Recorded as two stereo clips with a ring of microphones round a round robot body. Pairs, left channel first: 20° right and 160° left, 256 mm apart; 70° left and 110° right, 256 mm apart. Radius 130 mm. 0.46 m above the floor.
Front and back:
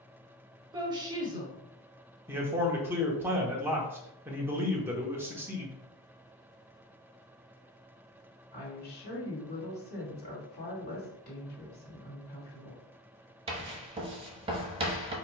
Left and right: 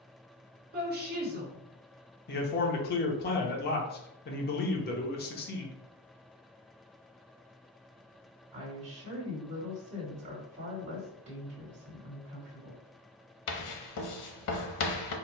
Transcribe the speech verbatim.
Oh, shizzle. He had formed a clear plan at last, and he believed that it would succeed. I assure you little sins are far less dangerous and uncomfortable.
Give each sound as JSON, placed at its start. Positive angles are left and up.
{"t": 0.7, "sound": "a woman speaking", "azimuth_deg": -135, "distance_m": 1.3}
{"t": 2.3, "sound": "a man speaking", "azimuth_deg": 80, "distance_m": 0.8}
{"t": 8.5, "sound": "a woman speaking", "azimuth_deg": -60, "distance_m": 1.7}
{"t": 13.5, "sound": "writing", "azimuth_deg": 90, "distance_m": 0.7}